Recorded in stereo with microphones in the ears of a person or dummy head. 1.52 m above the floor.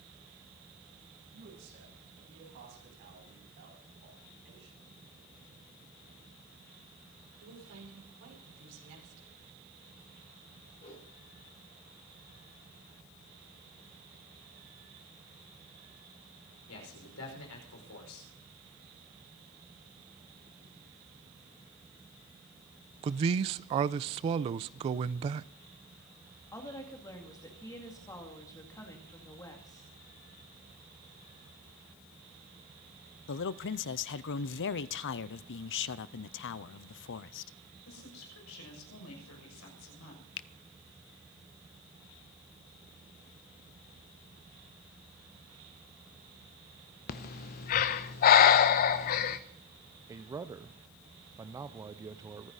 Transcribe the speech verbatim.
You accept the hospitality without qualification. You will find him quite enthusiastic. Yes, he's a definite ethical force. But these are the swallows going back. All that I could learn was that he and his followers were coming from the west. The little princess had grown very tired of being shut up in the tower of the forest. The subscription is only thirty cents a month. A rudder, a novel idea to our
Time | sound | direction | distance
1.3 | a man speaking | 65° right (ahead or behind) | 8.5 m
7.4 | a woman speaking | 85° right | 6 m
10.8 | a whoosh | 35° left (ahead or behind) | 5.5 m
16.7 | a man speaking | 80° left | 6 m
23.0 | a man speaking | 30° right (ahead or behind) | 0.6 m
26.5 | a woman speaking | 15° left (ahead or behind) | 2.5 m
33.3 | a man speaking | 60° left (ahead or behind) | 0.6 m
37.9 | a woman speaking | 75° left (ahead or behind) | 6.5 m
40.4 | a finger snap | 65° left (ahead or behind) | 0.5 m
47.1 | breathing | 45° left (ahead or behind) | 0.8 m
50.1 | a man speaking | 20° right (ahead or behind) | 0.6 m